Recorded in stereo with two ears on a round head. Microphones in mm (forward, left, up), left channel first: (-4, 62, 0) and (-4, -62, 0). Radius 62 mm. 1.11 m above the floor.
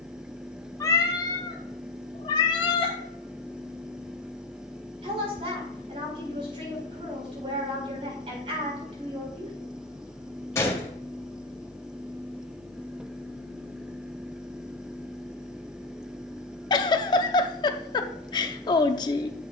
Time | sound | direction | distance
0.8 | a cat meowing | 20° left (ahead or behind) | 0.9 m
5.0 | a woman speaking | 40° right (ahead or behind) | 4.5 m
10.6 | a gunshot | 20° left (ahead or behind) | 1.3 m
16.7 | a giggle | 30° left (ahead or behind) | 0.6 m